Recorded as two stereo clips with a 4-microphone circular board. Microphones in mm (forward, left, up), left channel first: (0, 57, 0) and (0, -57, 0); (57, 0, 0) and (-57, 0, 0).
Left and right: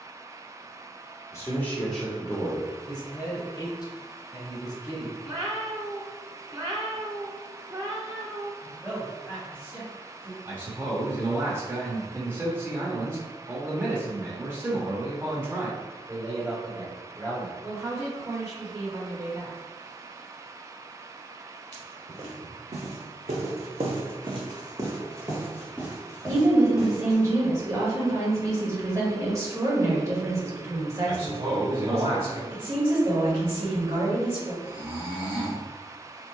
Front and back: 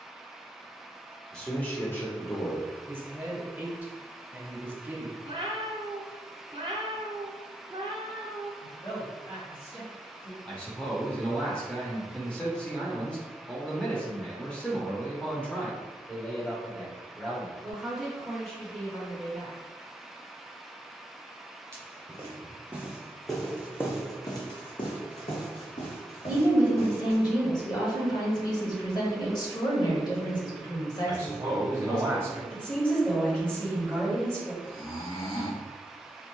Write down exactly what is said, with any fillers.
As soon as she had shut the door, his head ached and he was giddy. Meow, meow, meow. Well, that's to... I suppose in Alaska and in the South Sea Islands, all the medicine men were similarly upon trial. They lay about the bed, growling. Well, how did Cornish behave on the way back? Even within the same genus, we often find species presenting extraordinary differences between the sexes. I suppose in Alaska. It seems as though I can see him guarding his foot.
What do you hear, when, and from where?
1.3 s a man speaking: 80° left, 0.8 m; by 2.7 s 35° right, 1.0 m
2.9 s a man speaking: 115° left, 1.0 m
5.2 s a cat meowing: 140° right, 0.7 m
8.6 s a man speaking: 25° right, 1.9 m
10.4 s a man speaking: 65° right, 0.8 m
16.1 s a man speaking: 75° right, 1.3 m
17.6 s a woman speaking: 90° right, 1.0 m
21.7 s footsteps: 120° right, 1.5 m; by 27.3 s straight ahead, 2 m
26.3 s a woman speaking: 35° right, 1.1 m
31.1 s a man speaking: 115° right, 1.5 m
32.5 s a woman speaking: 75° right, 1.7 m
34.6 s snoring: 55° right, 1.5 m